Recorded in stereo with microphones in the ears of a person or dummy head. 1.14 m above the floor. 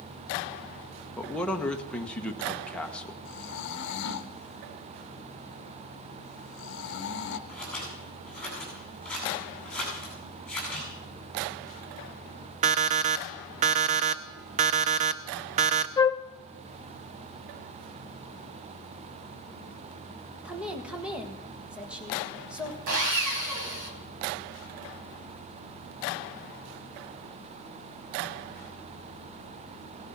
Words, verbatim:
But what on earth brings you to Cub Castle? Come in, come in, said she. So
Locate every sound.
1.2 s a man speaking: 10° left (ahead or behind), 1.1 m
3.2 s snoring: 60° left (ahead or behind), 1.0 m
7.5 s scissors: 5° left (ahead or behind), 8.5 m
12.6 s an alarm clock: 40° right (ahead or behind), 0.7 m
16.0 s a flute: 20° left (ahead or behind), 0.6 m
20.4 s a woman speaking: 5° right (ahead or behind), 1.4 m
22.9 s sawing: 70° right (ahead or behind), 3 m